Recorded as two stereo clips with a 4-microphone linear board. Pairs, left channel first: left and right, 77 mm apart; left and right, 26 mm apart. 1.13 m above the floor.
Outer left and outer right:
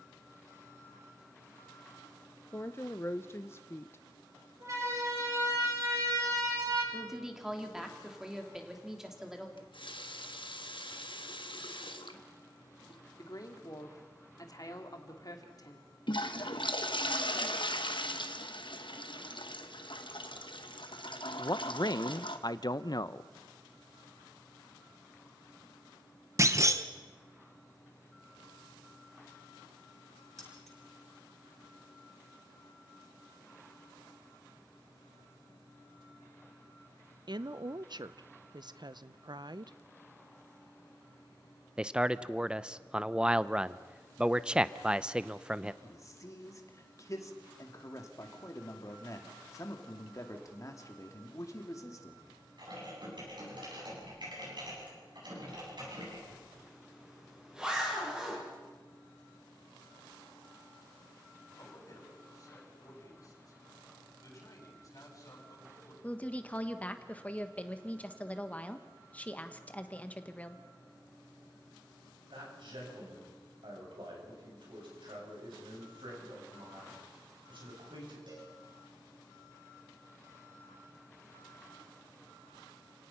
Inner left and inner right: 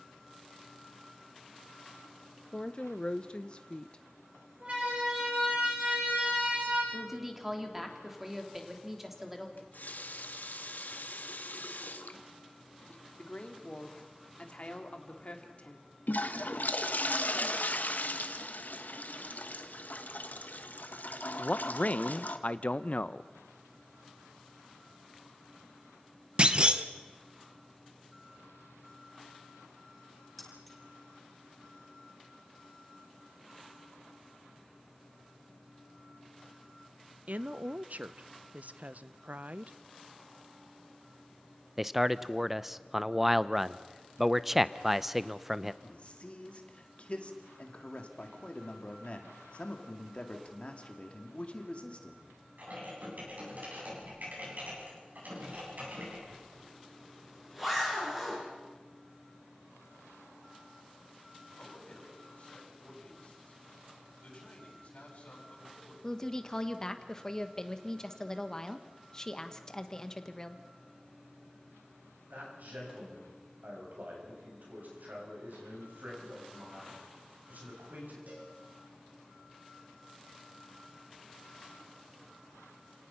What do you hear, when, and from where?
2.5 s a woman speaking: 30° left (ahead or behind), 0.6 m
4.6 s a siren: 45° right (ahead or behind), 8.5 m; by 6.8 s 60° right (ahead or behind), 6.5 m
6.9 s a woman speaking: 5° right (ahead or behind), 2.5 m
9.6 s a running tap: 85° left, 1.2 m
13.2 s a woman speaking: 50° left (ahead or behind), 2.5 m
16.1 s a toilet flushing: 75° left (ahead or behind), 1.1 m
21.4 s a man speaking: 55° left (ahead or behind), 0.7 m
26.4 s a clunk: 35° right (ahead or behind), 1.0 m
30.4 s keys jangling: centre (ahead or behind), 9 m
37.3 s a woman speaking: 60° right (ahead or behind), 0.6 m
41.8 s a man speaking: 10° right (ahead or behind), 0.5 m
45.8 s a man speaking: 45° left (ahead or behind), 2 m
52.6 s typing on a keyboard: 65° right (ahead or behind), 9 m
56.3 s a zipper: 10° right (ahead or behind), 7 m
61.5 s a man speaking: 45° left (ahead or behind), 9 m
66.0 s a woman speaking: 20° left (ahead or behind), 1.5 m
72.3 s a man speaking: 80° right, 8 m
78.3 s a cowbell: 70° right (ahead or behind), 8.5 m